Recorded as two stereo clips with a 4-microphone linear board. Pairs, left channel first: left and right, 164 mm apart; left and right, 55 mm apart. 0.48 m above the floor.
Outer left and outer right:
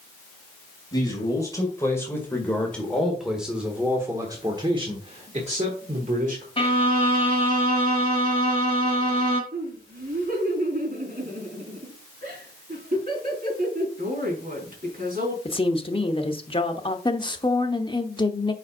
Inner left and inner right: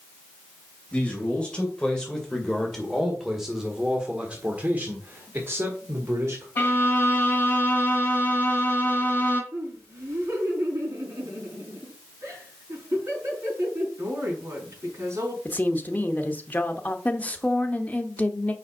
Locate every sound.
0.9 s a man speaking: 25° left (ahead or behind), 2.5 m; by 6.5 s 50° right (ahead or behind), 1.9 m
6.6 s a violin: 35° left (ahead or behind), 1.6 m
9.5 s laughter: 55° right (ahead or behind), 4 m
14.0 s a woman speaking: 55° right (ahead or behind), 3.5 m
15.4 s a woman speaking: 35° left (ahead or behind), 0.8 m
17.1 s a woman speaking: 30° left (ahead or behind), 0.9 m